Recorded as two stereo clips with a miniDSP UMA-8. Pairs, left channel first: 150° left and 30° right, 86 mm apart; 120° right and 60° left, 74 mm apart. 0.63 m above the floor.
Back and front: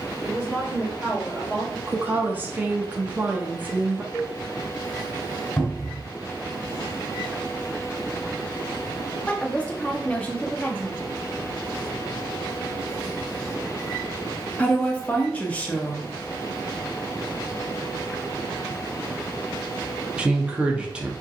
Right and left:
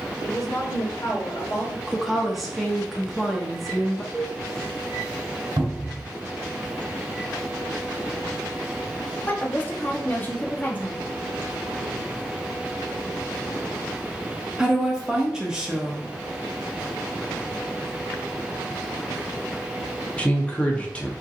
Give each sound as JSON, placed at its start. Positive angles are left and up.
{"t": 0.2, "sound": "a woman speaking", "azimuth_deg": -100, "distance_m": 1.4}
{"t": 1.9, "sound": "a woman speaking", "azimuth_deg": -30, "distance_m": 0.5}
{"t": 4.1, "sound": "a cowbell", "azimuth_deg": 90, "distance_m": 1.7}
{"t": 5.6, "sound": "a cupboard door", "azimuth_deg": 75, "distance_m": 1.2}
{"t": 9.3, "sound": "a woman speaking", "azimuth_deg": -155, "distance_m": 0.6}
{"t": 14.6, "sound": "a woman speaking", "azimuth_deg": 125, "distance_m": 0.5}
{"t": 20.2, "sound": "a man speaking", "azimuth_deg": -85, "distance_m": 0.6}